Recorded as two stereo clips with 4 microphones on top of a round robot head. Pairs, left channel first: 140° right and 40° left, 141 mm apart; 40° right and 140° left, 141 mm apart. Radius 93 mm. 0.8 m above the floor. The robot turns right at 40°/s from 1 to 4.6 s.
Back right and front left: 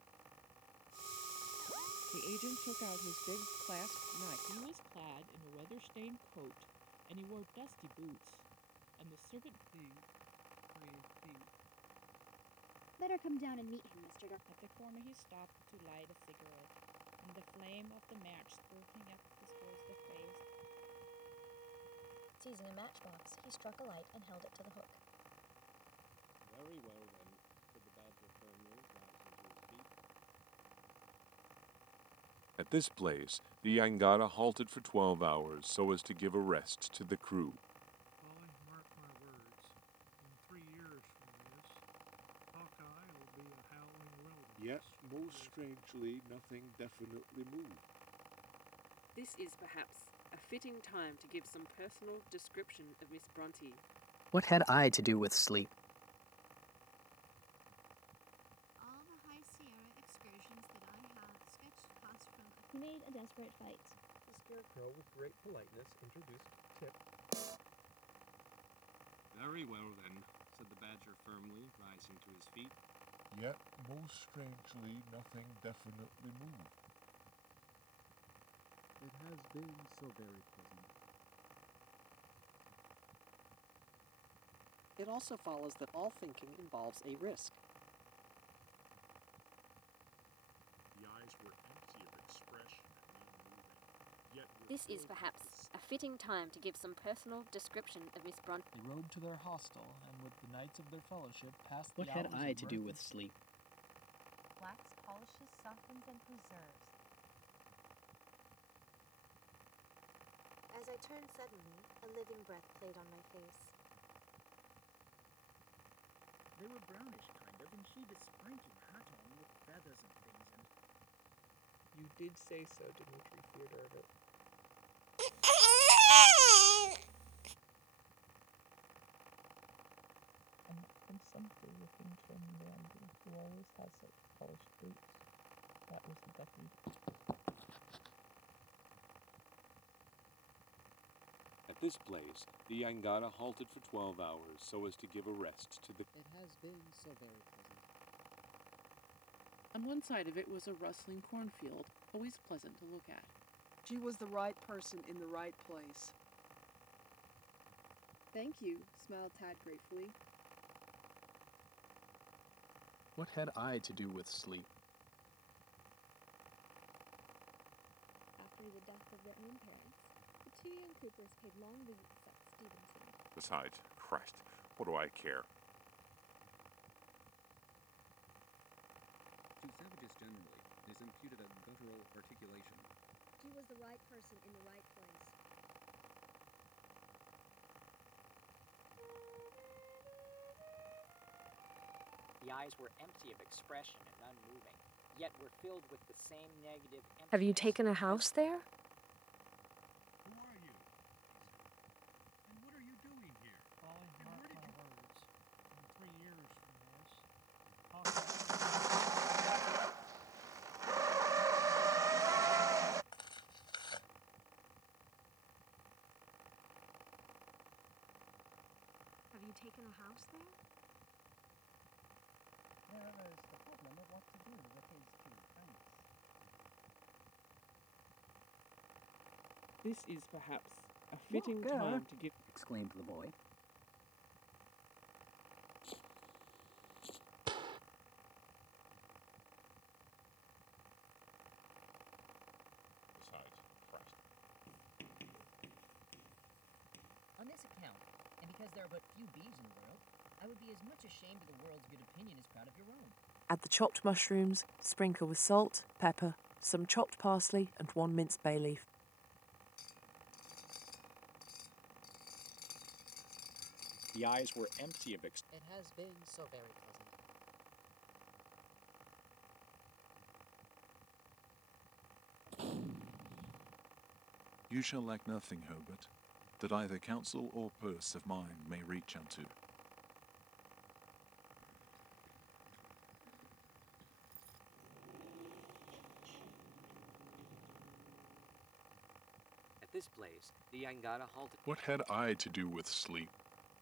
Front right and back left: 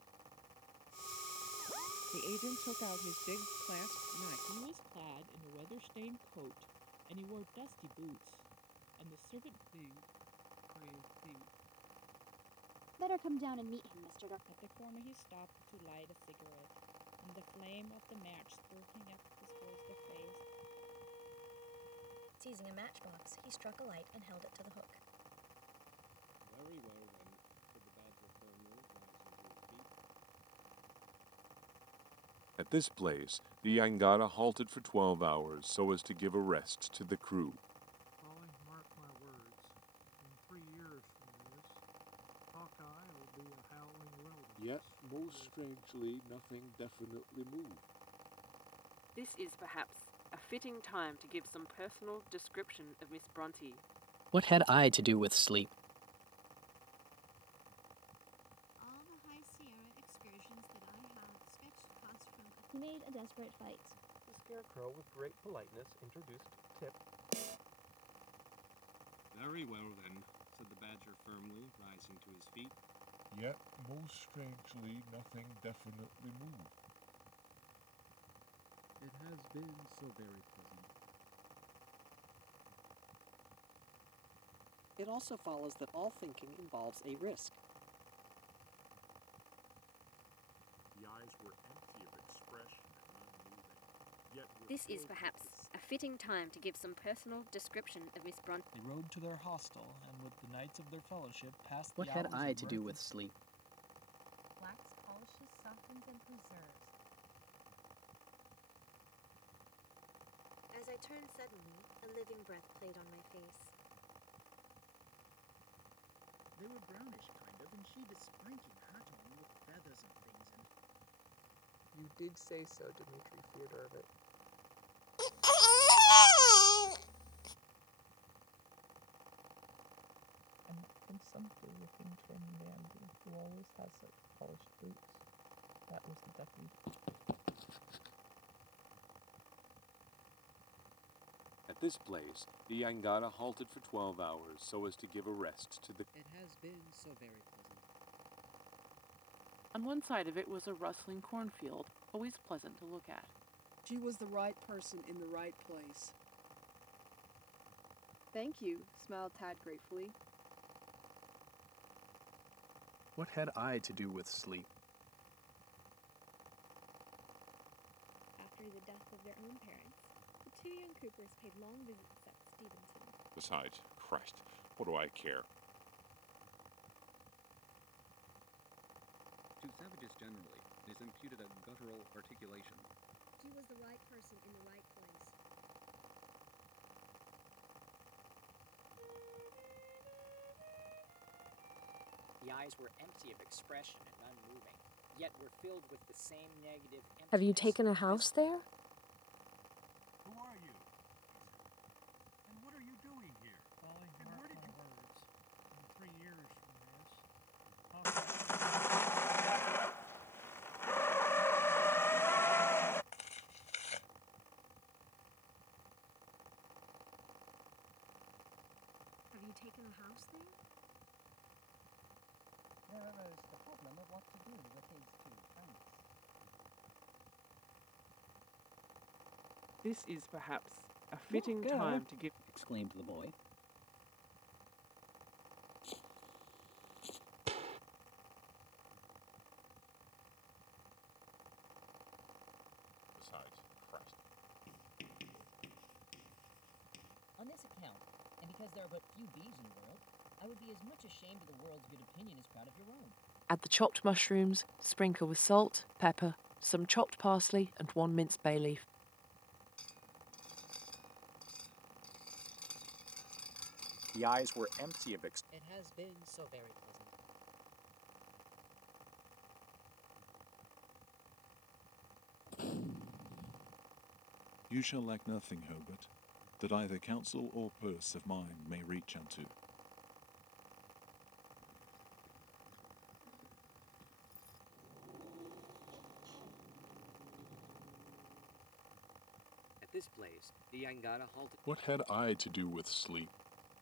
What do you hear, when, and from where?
2.1 s a woman speaking: 120° right; by 4.4 s 30° right
4.5 s a woman speaking: 85° left; by 9.6 s 90° left
9.7 s a woman speaking: 45° left
13.0 s a woman speaking: 165° right
14.5 s a woman speaking: 5° left
19.5 s a flute: 5° left
22.4 s a woman speaking: 160° left
26.5 s a man speaking: 135° left
32.6 s a man speaking: 90° left
38.2 s a man speaking: 30° left
44.6 s a man speaking: 15° left
49.2 s a woman speaking: 120° right
54.3 s a man speaking: 165° left
58.8 s a woman speaking: straight ahead
62.7 s a woman speaking: 175° right
64.3 s a man speaking: 140° right
67.3 s a snare drum: 105° left
69.3 s a man speaking: straight ahead
73.3 s a man speaking: 95° left
79.0 s a man speaking: 155° left
85.0 s a man speaking: 90° left
90.9 s a man speaking: 35° left
94.7 s a woman speaking: 20° right
98.7 s a man speaking: 85° right
102.0 s a man speaking: 160° right
104.6 s a woman speaking: 125° left
110.7 s a woman speaking: 30° right
116.6 s a man speaking: 115° left
121.9 s a woman speaking: 105° right
125.2 s a baby crying: 15° left
130.7 s a woman speaking: 175° left
136.9 s running footsteps: 85° right; by 138.2 s 50° right
141.7 s a man speaking: 95° right
146.1 s a man speaking: 160° left
149.7 s a woman speaking: 140° right
153.9 s a woman speaking: 135° left
158.3 s a woman speaking: 120° right
163.2 s a man speaking: 170° right
168.4 s a woman speaking: 85° right
173.4 s a man speaking: 110° left
179.6 s a man speaking: 120° right
183.4 s a woman speaking: 135° left
189.0 s a flute: 110° left
192.4 s a man speaking: 140° left
197.3 s a woman speaking: 45° right
200.2 s a man speaking: 150° right
203.8 s a man speaking: 15° right
208.1 s sawing: 10° left
213.1 s tearing paper: 80° right
219.3 s a woman speaking: 125° left
222.9 s a man speaking: 175° right
229.8 s a woman speaking: 135° right
231.3 s a man speaking: 75° right
235.8 s chopping: 85° right
237.5 s a gunshot: 95° left
243.2 s a man speaking: 95° right
244.7 s writing: 65° right
247.4 s a man speaking: 10° left
253.5 s a woman speaking: 100° right
259.8 s a clink: 120° right
264.1 s a man speaking: 155° right
265.5 s a man speaking: 100° left
272.5 s a gunshot: 10° right
274.7 s a man speaking: 50° right
281.6 s keys jangling: 25° left
284.7 s a sliding door: 75° left
289.8 s a man speaking: 50° right
291.7 s a man speaking: 45° right